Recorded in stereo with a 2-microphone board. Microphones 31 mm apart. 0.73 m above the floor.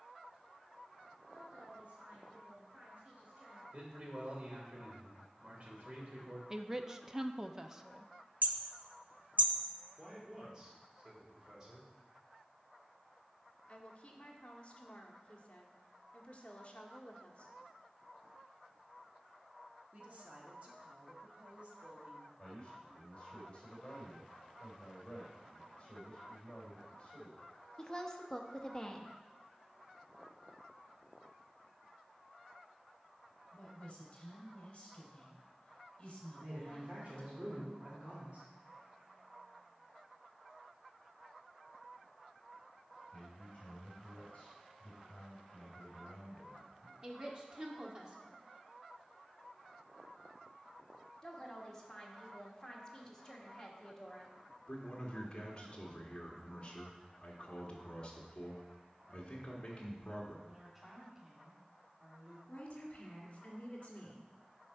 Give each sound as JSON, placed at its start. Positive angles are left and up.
{"t": 1.3, "sound": "a woman speaking", "side_deg": -45, "distance_m": 2.5}
{"t": 3.7, "sound": "a man speaking", "side_deg": -50, "distance_m": 2.5}
{"t": 6.5, "sound": "a woman speaking", "side_deg": -20, "distance_m": 0.5}
{"t": 8.4, "sound": "hammering", "side_deg": -60, "distance_m": 0.7}
{"t": 10.0, "sound": "a man speaking", "side_deg": -20, "distance_m": 2.5}
{"t": 13.7, "sound": "a woman speaking", "side_deg": 40, "distance_m": 1.4}
{"t": 19.9, "sound": "a woman speaking", "side_deg": -50, "distance_m": 1.8}
{"t": 22.4, "sound": "a man speaking", "side_deg": 30, "distance_m": 3.5}
{"t": 27.8, "sound": "a woman speaking", "side_deg": 20, "distance_m": 0.9}
{"t": 33.5, "sound": "a woman speaking", "side_deg": 35, "distance_m": 3.0}
{"t": 36.4, "sound": "a man speaking", "side_deg": -40, "distance_m": 2.5}
{"t": 43.1, "sound": "a man speaking", "side_deg": 35, "distance_m": 3.5}
{"t": 47.0, "sound": "a woman speaking", "side_deg": -30, "distance_m": 1.7}
{"t": 51.2, "sound": "a woman speaking", "side_deg": 15, "distance_m": 1.8}
{"t": 54.7, "sound": "a man speaking", "side_deg": 30, "distance_m": 1.7}
{"t": 60.5, "sound": "a woman speaking", "side_deg": -5, "distance_m": 1.6}
{"t": 62.5, "sound": "a woman speaking", "side_deg": 45, "distance_m": 2.0}